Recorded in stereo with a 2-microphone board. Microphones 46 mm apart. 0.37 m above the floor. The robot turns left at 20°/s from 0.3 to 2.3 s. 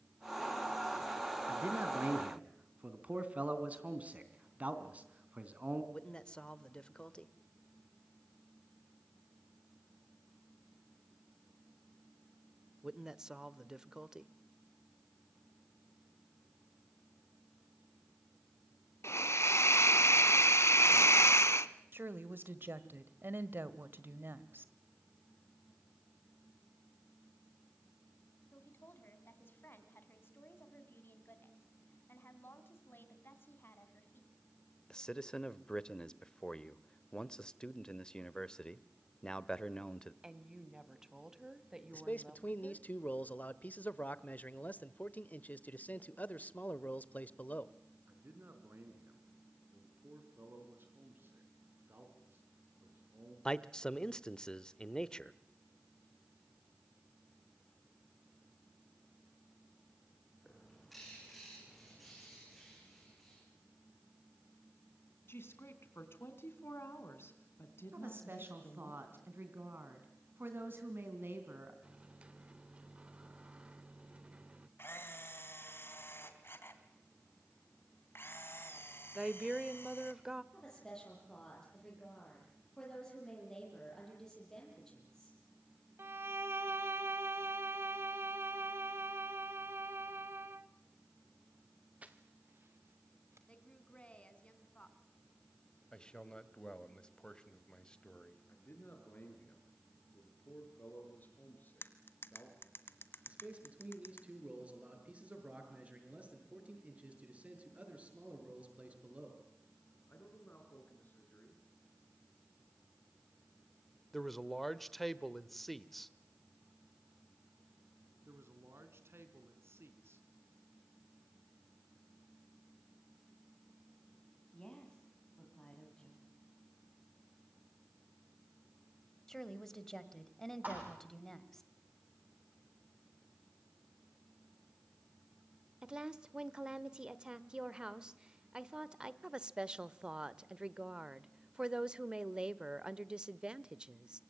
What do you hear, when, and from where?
1.5 s a man speaking: 50° right (ahead or behind), 3 m; by 5.8 s 35° right (ahead or behind), 3 m
5.9 s a man speaking: 20° left (ahead or behind), 1.3 m
12.8 s a man speaking: 15° right (ahead or behind), 0.8 m
19.0 s a hiss: 90° left, 0.8 m
21.9 s a woman speaking: 55° right (ahead or behind), 1.6 m
28.5 s a woman speaking: 50° left (ahead or behind), 3.5 m
34.9 s a man speaking: 15° left (ahead or behind), 1.0 m
40.2 s a woman speaking: 15° right (ahead or behind), 1.9 m
41.9 s a man speaking: 35° left (ahead or behind), 1.0 m
48.1 s a man speaking: 55° right (ahead or behind), 5 m
53.5 s a man speaking: 15° left (ahead or behind), 0.8 m
60.4 s a bird: centre (ahead or behind), 10 m
65.3 s a woman speaking: 60° left (ahead or behind), 3.5 m
67.9 s a woman speaking: 55° right (ahead or behind), 2.5 m
71.8 s a microwave: 25° right (ahead or behind), 0.7 m
74.8 s a camera shutter: 55° left (ahead or behind), 3 m
79.2 s a woman speaking: 15° right (ahead or behind), 0.9 m
80.5 s a woman speaking: 15° left (ahead or behind), 9 m
86.0 s a violin: 65° right (ahead or behind), 0.9 m
92.0 s footsteps: 30° right (ahead or behind), 2 m; by 93.4 s 80° right, 2.5 m
93.5 s a woman speaking: 25° left (ahead or behind), 3 m
95.9 s a man speaking: 20° left (ahead or behind), 1.7 m
98.5 s a man speaking: 40° left (ahead or behind), 6.5 m
101.8 s cutlery clinking: 55° left (ahead or behind), 1.5 m
103.3 s a man speaking: 30° right (ahead or behind), 7 m
110.1 s a man speaking: 45° left (ahead or behind), 5 m
114.1 s a man speaking: centre (ahead or behind), 1.0 m
118.2 s a man speaking: 65° right (ahead or behind), 3 m
124.5 s a woman speaking: 20° left (ahead or behind), 3.5 m
129.3 s a woman speaking: 10° left (ahead or behind), 2.5 m
130.6 s a thud: 40° right (ahead or behind), 10 m
135.8 s a woman speaking: 20° right (ahead or behind), 1.2 m
139.2 s a woman speaking: 20° right (ahead or behind), 0.8 m